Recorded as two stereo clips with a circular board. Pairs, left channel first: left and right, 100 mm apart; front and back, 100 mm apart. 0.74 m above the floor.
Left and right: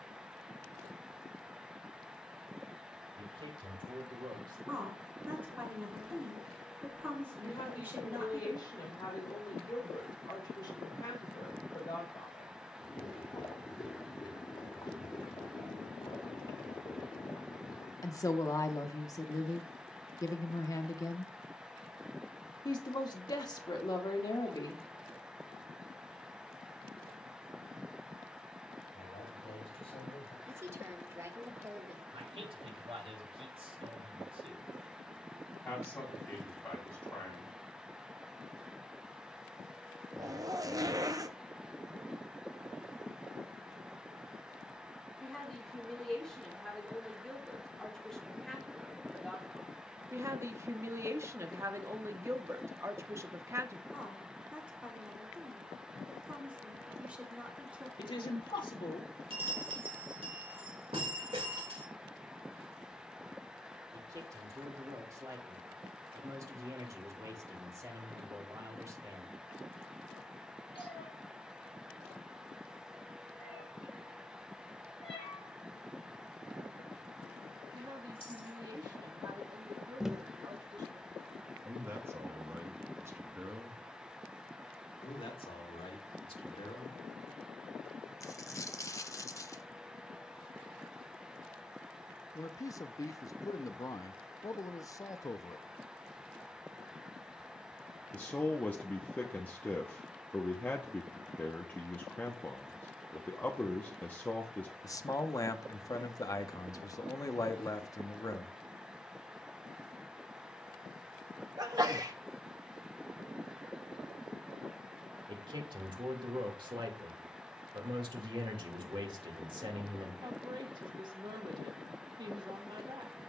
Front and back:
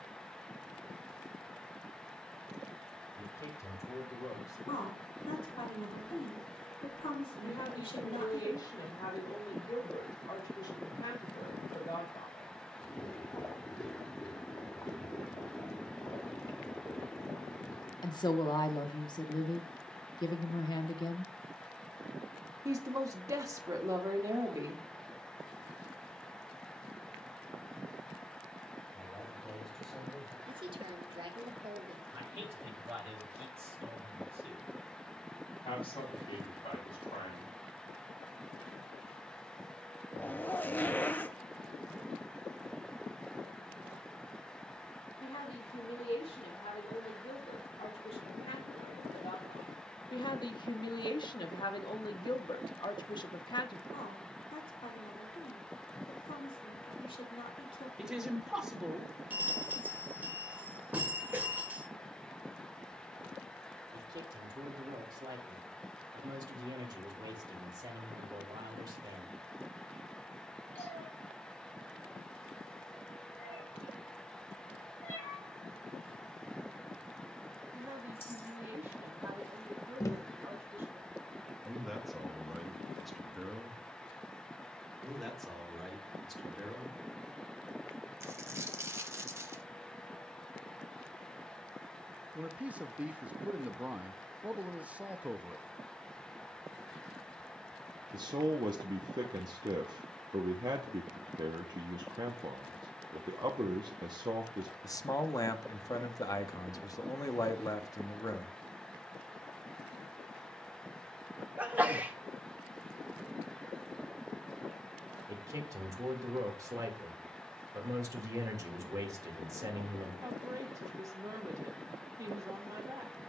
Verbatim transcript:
Oh, that's funny at the end. It comes with the The show. humiliation of having only Gilbert, Archbishop of Canterbury, for a godfather. "And so will I love you," said Lily, giving him her hand again. "He's the most desperate lover in Araby." I love clothes for some reason. Easy Trim, Dragon of Caribbean. I hate to think about those boots smelling me too. Have suffocated by his triumph. He had the humiliation of having only Gilbert, Archbishop of Canterbury, for a godfather. He had the humiliation of having only Gilbert, Archbishop of Canterbury. Oh, that's funny at the end. It comes with that you should not be killed. It is impossible. I kicked him toward the rope slightly, but most of the energy was wasted in sending him into a wilder spin. He had the humiliation of having only Gilbert, Archbishop of... Oh, that's all right, Mister Darrow. Oh, that's all right, Mister Darrow. When a piece of beef is put in the brine, rub a little salt over it. The sole was to be thick and stiff, for we had to be prepared to use crampons, but the uppers as soft as... A small lamp in front of the icons was the only light left in the room. It kicked him toward the rope slightly, but most of the energy was wasted in sending him in... How great is this myrmidon? He was on my back.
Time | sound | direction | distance
3.2 | a man speaking | 60° right | 4 m
4.7 | a woman speaking | 15° right | 3 m
7.4 | a woman speaking | 45° left | 3.5 m
12.8 | boiling | 55° left | 1.6 m
18.0 | a woman speaking | 40° left | 1.0 m
22.6 | a woman speaking | 130° left | 1.7 m
28.9 | a man speaking | 85° left | 3 m
30.5 | a woman speaking | 150° right | 1.5 m
32.1 | a man speaking | 115° right | 6.5 m
35.6 | a man speaking | 30° left | 6 m
40.2 | a zipper | 60° right | 0.5 m
45.2 | a woman speaking | 5° left | 1.5 m
50.1 | a woman speaking | 30° right | 0.9 m
53.9 | a woman speaking | 15° right | 2 m
58.0 | a woman speaking | 100° left | 1.9 m
59.3 | a bell | 105° right | 2 m
63.9 | a man speaking | 140° right | 2 m
70.7 | a cat meowing | 65° left | 4.5 m
77.7 | a woman speaking | 120° right | 1.5 m
80.0 | tapping | 10° right | 0.6 m
81.7 | a man speaking | 90° right | 1.0 m
85.0 | a man speaking | 90° left | 2 m
88.2 | a dropped coin | 130° left | 0.7 m
92.3 | a man speaking | 110° left | 0.5 m
98.1 | a man speaking | 155° left | 0.8 m
104.8 | a man speaking | 45° left | 0.8 m
111.6 | a sneeze | 115° right | 1.5 m
115.3 | a man speaking | 125° right | 1.9 m
120.2 | a woman speaking | 125° right | 1.6 m